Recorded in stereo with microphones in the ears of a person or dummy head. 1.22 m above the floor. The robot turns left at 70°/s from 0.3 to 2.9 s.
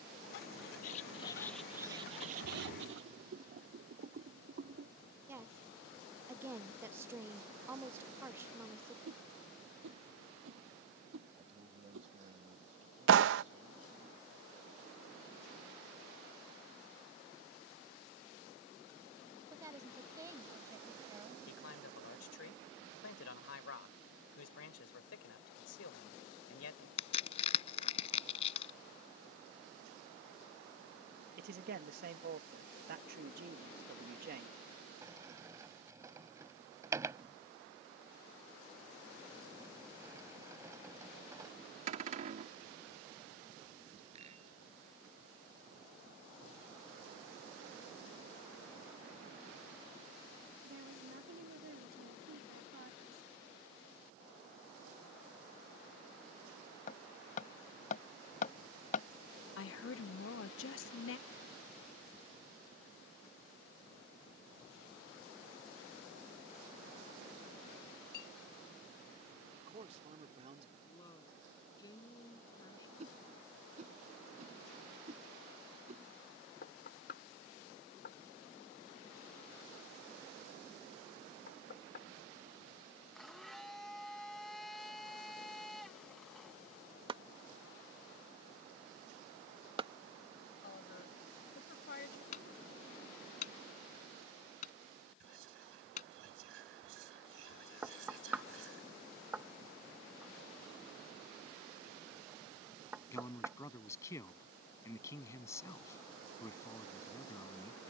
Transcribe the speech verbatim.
Yes, again, that strained, almost harsh monosyllable. I told you I was feeling a little stressed, so let's see. But that isn't the thing, said Petruchio. He climbed up a large tree, planted on a high rock, whose branches were thick enough to conceal him, and yet... It is again the same author, that true genius, W. James. There was nothing in the room to impede my progress. I heard him roar just now. Of course, Farmer Brown's loved genuine passion. Oliver, the proprietor... Gelimer's brother was killed, and the king himself, who had followed with another army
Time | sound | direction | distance
0.6 | a squeak | 70° left | ?
2.4 | a splash | 90° right | ?
5.3 | a woman speaking | 10° right (ahead or behind) | ?
9.0 | a whoosh | 80° right | ?
11.3 | a man speaking | 40° right (ahead or behind) | ?
13.1 | a clap | 75° right (ahead or behind) | ?
19.5 | a woman speaking | 20° right (ahead or behind) | ?
21.5 | a man speaking | 80° left | ?
27.0 | a crack | 35° left (ahead or behind) | ?
31.4 | a man speaking | 50° right (ahead or behind) | ?
35.0 | a sliding door | 15° right (ahead or behind) | ?
41.9 | a cupboard door | 40° right (ahead or behind) | ?
44.1 | a rattle | 40° right (ahead or behind) | ?
50.6 | a woman speaking | 65° right (ahead or behind) | ?
56.9 | hammering | 45° left (ahead or behind) | ?
59.6 | a woman speaking | 70° left (ahead or behind) | ?
68.1 | a clink | 60° left (ahead or behind) | ?
69.5 | a man speaking | 35° right (ahead or behind) | ?
70.9 | a woman speaking | 25° left (ahead or behind) | ?
73.0 | a whoosh | 40° right (ahead or behind) | ?
76.6 | knocking | 60° left (ahead or behind) | ?
83.2 | a blender | 5° left (ahead or behind) | ?
87.1 | chopping | 30° right (ahead or behind) | ?
90.6 | a woman speaking | 60° left (ahead or behind) | ?
92.3 | a clunk | 45° left (ahead or behind) | ?
95.2 | whispering | 85° right | ?
97.8 | knocking | 5° right (ahead or behind) | ?
103.1 | a man speaking | 20° left (ahead or behind) | ?